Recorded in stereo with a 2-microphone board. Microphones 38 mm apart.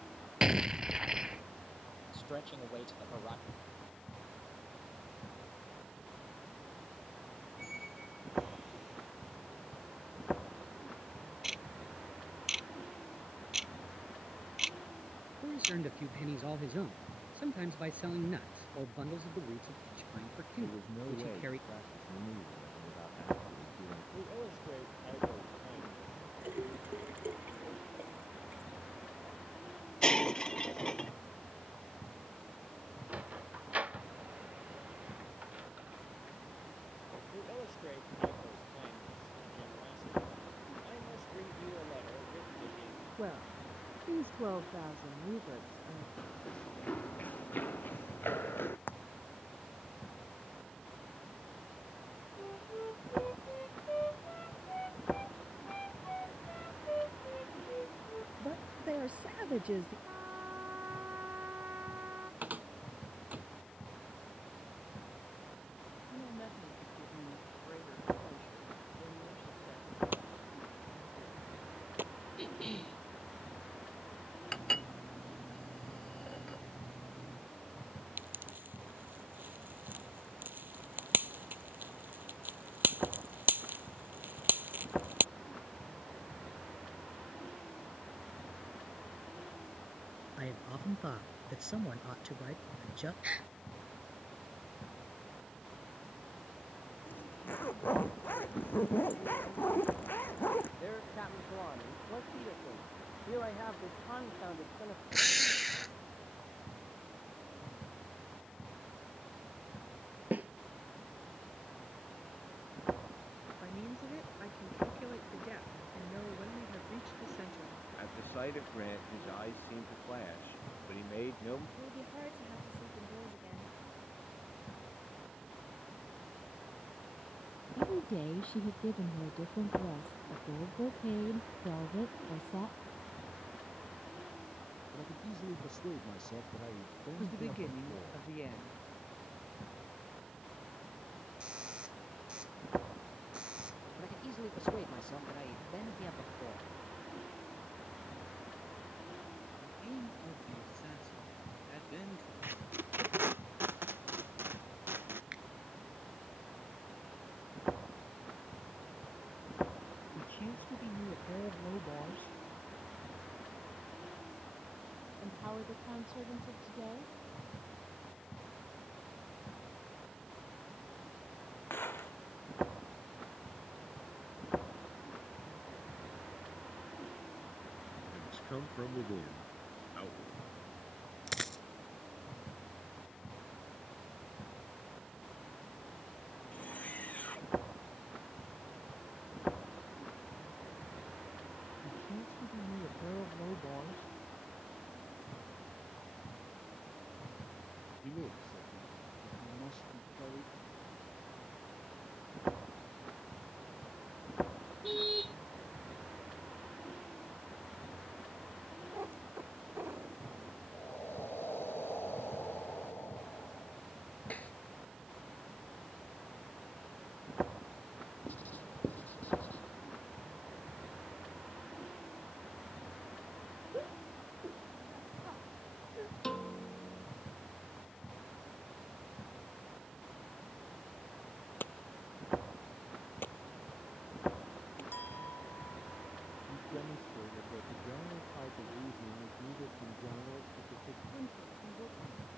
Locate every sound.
0.4 s an explosion: 20° right (ahead or behind)
2.1 s a man speaking: 10° left (ahead or behind)
3.5 s a thud: 25° left (ahead or behind)
7.6 s a squeak: 10° right (ahead or behind)
11.4 s ticking: 10° right (ahead or behind)
15.4 s a man speaking: 40° right (ahead or behind)
20.6 s a man speaking: 35° left (ahead or behind)
24.1 s a man speaking: 15° right (ahead or behind)
26.4 s a splash: 60° right (ahead or behind)
30.0 s breaking glass: 20° left (ahead or behind)
33.1 s a sliding door: 40° right (ahead or behind)
37.3 s a man speaking: 5° left (ahead or behind)
43.2 s a woman speaking: 65° right (ahead or behind)
46.2 s running footsteps: 20° left (ahead or behind); by 48.8 s 75° left (ahead or behind)
48.9 s frying: 55° left (ahead or behind)
52.4 s a flute: 15° left (ahead or behind)
58.4 s a woman speaking: 40° right (ahead or behind)
60.0 s a trumpet: 55° right (ahead or behind)
62.4 s a cupboard door: 50° right (ahead or behind)
66.1 s a woman speaking: 35° left (ahead or behind)
70.1 s hammering: 65° right (ahead or behind)
72.4 s a cough: 15° left (ahead or behind)
74.5 s dishes clattering: 20° left (ahead or behind)
78.2 s a pop: 60° right (ahead or behind)
90.4 s a man speaking: 20° right (ahead or behind)
93.2 s a gasp: 35° right (ahead or behind)
97.1 s a zipper: 65° left (ahead or behind)
100.8 s a man speaking: 25° left (ahead or behind)
105.1 s a drill: 5° left (ahead or behind)
110.3 s a snare drum: 50° right (ahead or behind)
113.6 s a woman speaking: 10° right (ahead or behind)
118.0 s a man speaking: 70° left (ahead or behind)
121.8 s a woman speaking: 50° right (ahead or behind)
127.8 s a woman speaking: 35° left (ahead or behind)
134.9 s a man speaking: 20° left (ahead or behind)
137.2 s a woman speaking: 25° left (ahead or behind)
141.4 s a doorbell: 25° right (ahead or behind)
144.0 s a man speaking: 30° left (ahead or behind)
149.6 s a man speaking: 20° left (ahead or behind)
152.4 s tape being pulled: 80° right
155.3 s a finger snap: 30° right (ahead or behind)
160.2 s a man speaking: 50° left (ahead or behind)
165.2 s a woman speaking: 25° right (ahead or behind)
171.7 s a gunshot: 75° left (ahead or behind)
178.1 s a man speaking: 20° left (ahead or behind)
181.3 s a dropped coin: 5° left (ahead or behind)
186.5 s a zipper: 45° left (ahead or behind)
191.8 s a man speaking: 65° left (ahead or behind)
198.0 s a man speaking: 20° left (ahead or behind)
204.8 s a car horn: 5° right (ahead or behind)
208.9 s a cat meowing: 70° right (ahead or behind)
210.7 s breathing: 75° left (ahead or behind)
214.3 s a snare drum: 45° left (ahead or behind)
218.3 s writing: 50° left (ahead or behind)
223.7 s a shout: 35° right (ahead or behind)
226.2 s a piano: 20° left (ahead or behind)
231.6 s hammering: 65° left (ahead or behind)
234.9 s a clink: 70° left (ahead or behind)
236.5 s a man speaking: 30° left (ahead or behind)
241.1 s a woman speaking: 70° left (ahead or behind)